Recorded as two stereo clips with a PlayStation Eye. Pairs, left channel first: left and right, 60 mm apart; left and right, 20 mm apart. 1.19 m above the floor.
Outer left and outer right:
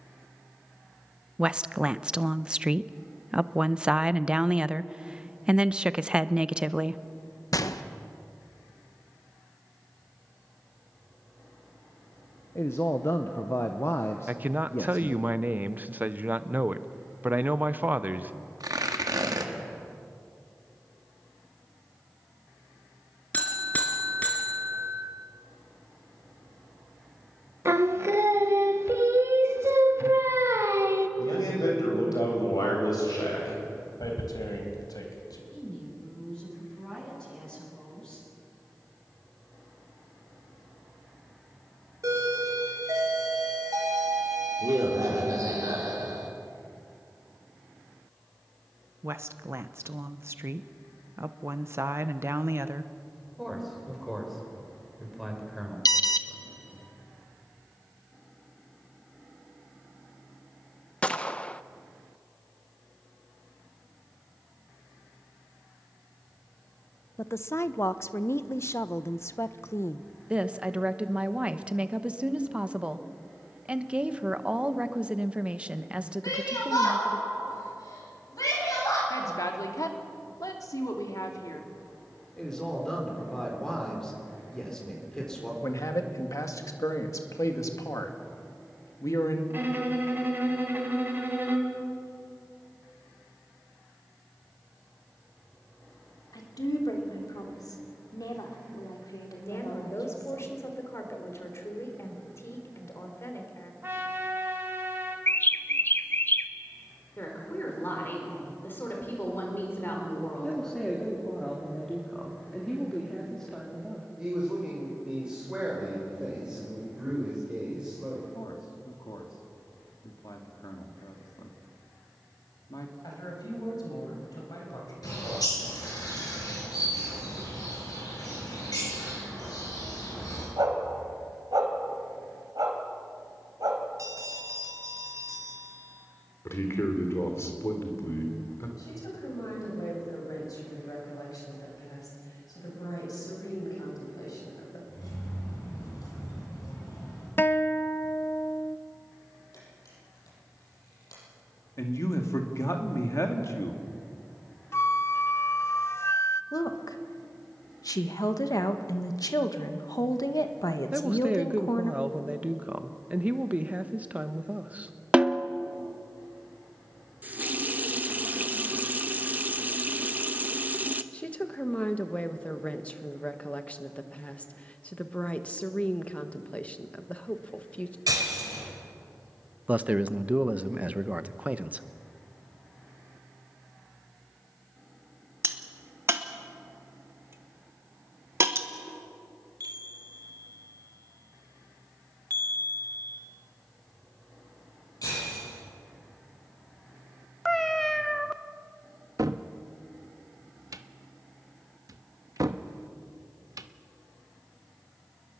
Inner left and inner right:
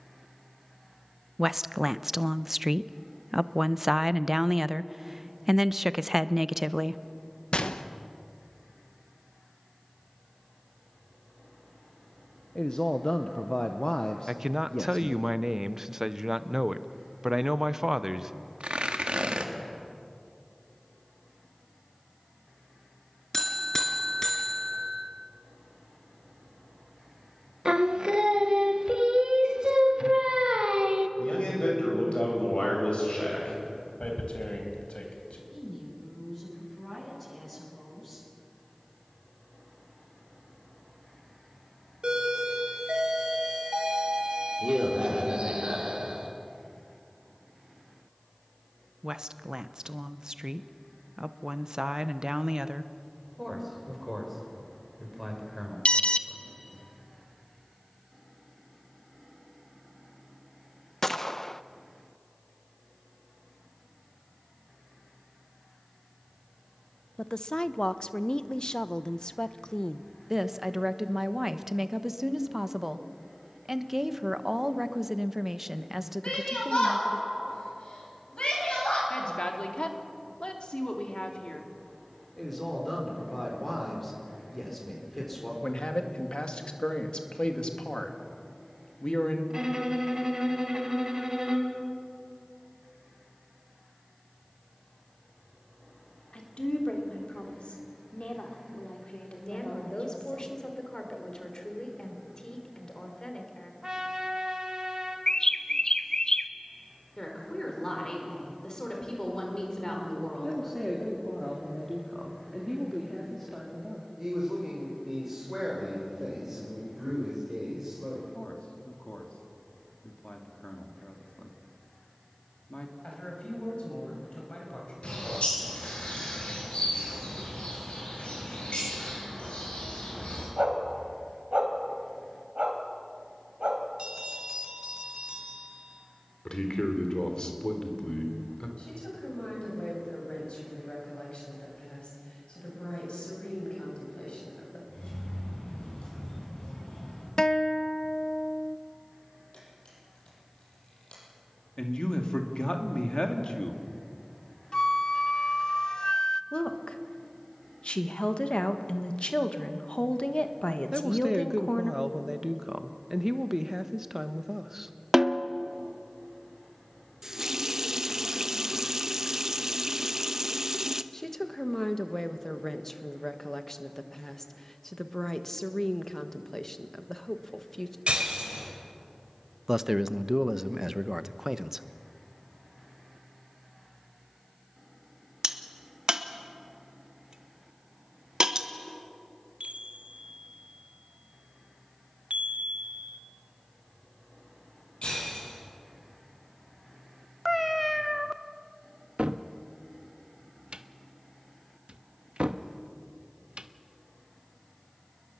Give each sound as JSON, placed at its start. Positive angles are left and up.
{"t": 1.4, "sound": "a woman speaking", "side_deg": -15, "distance_m": 0.5}
{"t": 7.5, "sound": "a gunshot", "side_deg": 65, "distance_m": 0.8}
{"t": 12.6, "sound": "a man speaking", "side_deg": 45, "distance_m": 1.0}
{"t": 14.3, "sound": "a man speaking", "side_deg": -30, "distance_m": 0.7}
{"t": 18.6, "sound": "tearing paper", "side_deg": -85, "distance_m": 1.7}
{"t": 23.3, "sound": "a buzzer", "side_deg": 25, "distance_m": 4.0}
{"t": 27.6, "sound": "singing", "side_deg": -45, "distance_m": 1.1}
{"t": 31.2, "sound": "a man speaking", "side_deg": 85, "distance_m": 7.5}
{"t": 34.0, "sound": "tearing paper", "side_deg": 80, "distance_m": 3.5}
{"t": 35.5, "sound": "a woman speaking", "side_deg": 15, "distance_m": 8.0}
{"t": 42.0, "sound": "a doorbell", "side_deg": -60, "distance_m": 4.0}
{"t": 49.0, "sound": "a woman speaking", "side_deg": -45, "distance_m": 0.9}
{"t": 53.4, "sound": "a man speaking", "side_deg": 0, "distance_m": 4.5}
{"t": 55.9, "sound": "an alarm", "side_deg": 85, "distance_m": 0.8}
{"t": 61.0, "sound": "a gunshot", "side_deg": 20, "distance_m": 0.7}
{"t": 67.2, "sound": "a woman speaking", "side_deg": 45, "distance_m": 0.7}
{"t": 70.3, "sound": "a woman speaking", "side_deg": -20, "distance_m": 1.0}
{"t": 76.2, "sound": "a shout", "side_deg": 70, "distance_m": 9.5}
{"t": 79.1, "sound": "a woman speaking", "side_deg": 60, "distance_m": 2.5}
{"t": 82.4, "sound": "a man speaking", "side_deg": 10, "distance_m": 4.0}
{"t": 85.6, "sound": "a man speaking", "side_deg": 60, "distance_m": 2.0}
{"t": 89.5, "sound": "a violin", "side_deg": -35, "distance_m": 3.0}
{"t": 96.3, "sound": "a woman speaking", "side_deg": 80, "distance_m": 3.5}
{"t": 99.5, "sound": "a woman speaking", "side_deg": 45, "distance_m": 3.5}
{"t": 103.8, "sound": "a trumpet", "side_deg": -40, "distance_m": 2.5}
{"t": 105.3, "sound": "a bird", "side_deg": 35, "distance_m": 0.9}
{"t": 107.2, "sound": "a woman speaking", "side_deg": 35, "distance_m": 4.5}
{"t": 110.4, "sound": "a woman speaking", "side_deg": 10, "distance_m": 3.0}
{"t": 114.2, "sound": "a man speaking", "side_deg": -15, "distance_m": 5.0}
{"t": 118.3, "sound": "a man speaking", "side_deg": 75, "distance_m": 2.5}
{"t": 123.0, "sound": "a man speaking", "side_deg": 85, "distance_m": 7.0}
{"t": 125.0, "sound": "a bird", "side_deg": 85, "distance_m": 9.5}
{"t": 130.6, "sound": "a dog barking", "side_deg": -80, "distance_m": 3.0}
{"t": 134.0, "sound": "a bell", "side_deg": -55, "distance_m": 4.0}
{"t": 136.4, "sound": "a man speaking", "side_deg": 45, "distance_m": 3.0}
{"t": 138.8, "sound": "a woman speaking", "side_deg": 70, "distance_m": 8.0}
{"t": 144.9, "sound": "keys jangling", "side_deg": 75, "distance_m": 8.0}
{"t": 147.4, "sound": "a guitar", "side_deg": 35, "distance_m": 0.8}
{"t": 149.5, "sound": "a camera shutter", "side_deg": 70, "distance_m": 9.0}
{"t": 151.8, "sound": "a man speaking", "side_deg": 55, "distance_m": 2.5}
{"t": 154.7, "sound": "a flute", "side_deg": 45, "distance_m": 0.6}
{"t": 156.5, "sound": "a woman speaking", "side_deg": 70, "distance_m": 1.4}
{"t": 160.9, "sound": "a woman speaking", "side_deg": -25, "distance_m": 1.2}
{"t": 165.1, "sound": "a snare drum", "side_deg": -20, "distance_m": 0.7}
{"t": 167.2, "sound": "a running tap", "side_deg": -25, "distance_m": 0.7}
{"t": 171.1, "sound": "a woman speaking", "side_deg": 20, "distance_m": 1.4}
{"t": 178.1, "sound": "breaking glass", "side_deg": -80, "distance_m": 3.5}
{"t": 179.7, "sound": "a man speaking", "side_deg": -25, "distance_m": 0.8}
{"t": 185.4, "sound": "a crack", "side_deg": -40, "distance_m": 1.2}
{"t": 189.6, "sound": "a chime", "side_deg": -85, "distance_m": 1.5}
{"t": 195.0, "sound": "breaking glass", "side_deg": 75, "distance_m": 10.0}
{"t": 197.4, "sound": "a cat meowing", "side_deg": 5, "distance_m": 0.8}
{"t": 199.2, "sound": "a cupboard door", "side_deg": -65, "distance_m": 0.8}